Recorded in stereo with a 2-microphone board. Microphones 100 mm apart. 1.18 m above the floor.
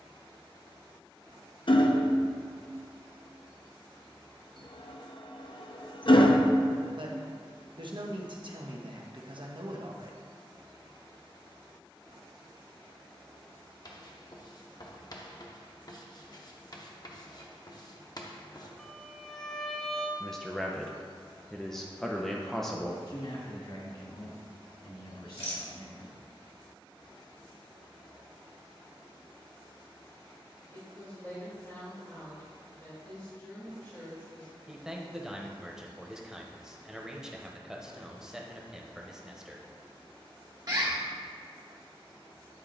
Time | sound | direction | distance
1.7 | hammering | 60° left (ahead or behind) | 0.6 m
7.0 | a man speaking | 55° right (ahead or behind) | 1.0 m
13.8 | writing | 45° left (ahead or behind) | 0.8 m
18.8 | a violin | 5° left (ahead or behind) | 0.7 m
20.2 | a man speaking | 5° left (ahead or behind) | 0.6 m
23.1 | a man speaking | 65° left (ahead or behind) | 1.7 m
25.4 | a rattle | 80° left | 1.8 m
30.7 | a woman speaking | 30° left (ahead or behind) | 2.5 m
34.7 | a man speaking | 5° right (ahead or behind) | 0.9 m
40.7 | a bird | 40° right (ahead or behind) | 1.0 m